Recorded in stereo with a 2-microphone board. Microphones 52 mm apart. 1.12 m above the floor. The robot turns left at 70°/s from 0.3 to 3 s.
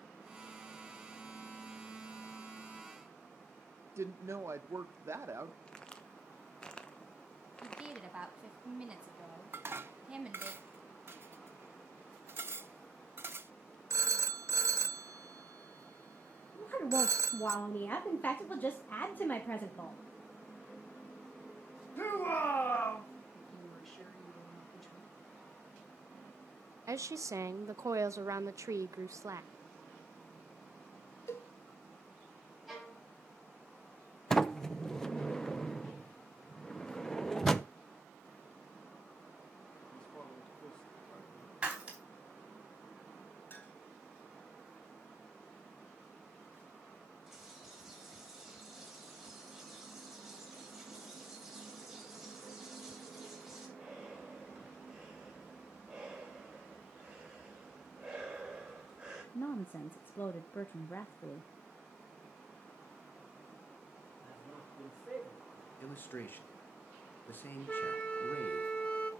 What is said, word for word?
Didn't know I'd worked that out. We did it about fifteen minutes ago. Him and Dick. It won't swallow me up. In fact, it will just add to my present goal. Hoo-ah! As she sang, the coils around the tree grew slack. Nonsense, exploded Bertram wrathfully. Illustration. The same chap, Ray,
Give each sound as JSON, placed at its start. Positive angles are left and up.
{"t": 4.0, "sound": "a woman speaking", "side_deg": -60, "distance_m": 1.1}
{"t": 5.7, "sound": "a crack", "side_deg": 20, "distance_m": 0.9}
{"t": 7.6, "sound": "a woman speaking", "side_deg": -20, "distance_m": 1.8}
{"t": 9.5, "sound": "dishes clattering", "side_deg": -50, "distance_m": 0.5}
{"t": 13.9, "sound": "a phone ringing", "side_deg": -80, "distance_m": 0.6}
{"t": 16.6, "sound": "a woman speaking", "side_deg": 35, "distance_m": 1.4}
{"t": 22.0, "sound": "a shout", "side_deg": 40, "distance_m": 2.5}
{"t": 23.4, "sound": "a woman speaking", "side_deg": 5, "distance_m": 4.0}
{"t": 26.9, "sound": "a woman speaking", "side_deg": -80, "distance_m": 0.6}
{"t": 31.3, "sound": "a cowbell", "side_deg": 55, "distance_m": 1.3}
{"t": 32.7, "sound": "a violin", "side_deg": -5, "distance_m": 3.0}
{"t": 34.3, "sound": "a sliding door", "side_deg": 10, "distance_m": 0.6}
{"t": 39.9, "sound": "a man speaking", "side_deg": 15, "distance_m": 2.0}
{"t": 41.6, "sound": "breaking glass", "side_deg": -20, "distance_m": 3.0}
{"t": 43.5, "sound": "a clink", "side_deg": 40, "distance_m": 2.5}
{"t": 47.3, "sound": "a bird", "side_deg": -5, "distance_m": 3.0}
{"t": 53.8, "sound": "breathing", "side_deg": -15, "distance_m": 3.5}
{"t": 59.3, "sound": "a woman speaking", "side_deg": 40, "distance_m": 0.8}
{"t": 64.2, "sound": "a man speaking", "side_deg": -5, "distance_m": 4.5}
{"t": 65.8, "sound": "a man speaking", "side_deg": 40, "distance_m": 1.7}
{"t": 67.7, "sound": "a flute", "side_deg": 25, "distance_m": 1.5}